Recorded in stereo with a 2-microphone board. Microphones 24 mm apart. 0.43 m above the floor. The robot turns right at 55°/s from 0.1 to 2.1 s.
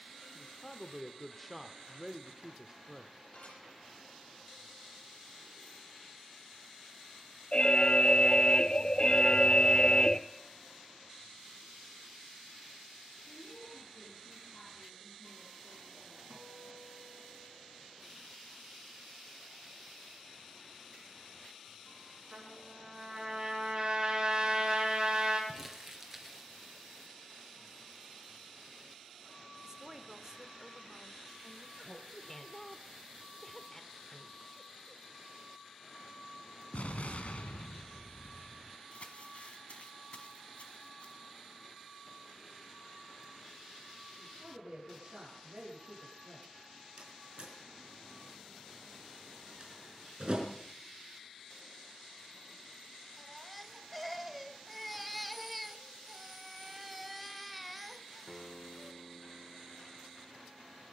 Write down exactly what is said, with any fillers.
He's probably a good shot, ready to keep his sprint. Probably a good shot, ready to keep it fresh.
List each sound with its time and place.
0.3 s a man speaking: 25° left (ahead or behind), 0.8 m; by 3.1 s 15° right (ahead or behind), 0.8 m
3.3 s dishes clattering: 80° left, 7 m
7.5 s an alarm: 40° left (ahead or behind), 0.5 m
13.3 s a woman speaking: 60° left (ahead or behind), 9.5 m
16.3 s a guitar: 30° right (ahead or behind), 4 m
22.3 s a trumpet: 35° right (ahead or behind), 7 m
25.5 s crumpling: 15° right (ahead or behind), 3 m
29.6 s a woman speaking: 20° right (ahead or behind), 1.0 m
31.8 s laughter: 20° left (ahead or behind), 0.9 m
36.7 s an explosion: 80° left, 0.7 m
38.9 s crumpling: 65° left (ahead or behind), 1.6 m
44.2 s a man speaking: 50° right (ahead or behind), 8.5 m
47.0 s a door slam: 45° right (ahead or behind), 4.5 m
53.2 s a baby crying: centre (ahead or behind), 0.8 m
58.3 s a guitar: 20° right (ahead or behind), 0.6 m